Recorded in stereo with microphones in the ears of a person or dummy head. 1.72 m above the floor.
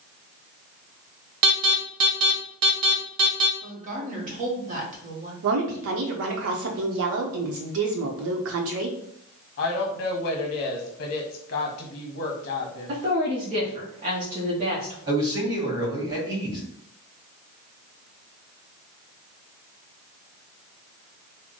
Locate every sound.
1.4 s an alarm: 50° right (ahead or behind), 0.6 m
3.6 s a woman speaking: 45° right (ahead or behind), 1.4 m
5.4 s a woman speaking: 70° right (ahead or behind), 0.9 m
9.6 s a woman speaking: 55° left (ahead or behind), 0.9 m
12.9 s a woman speaking: 45° right (ahead or behind), 1.0 m
15.1 s a man speaking: 20° right (ahead or behind), 2 m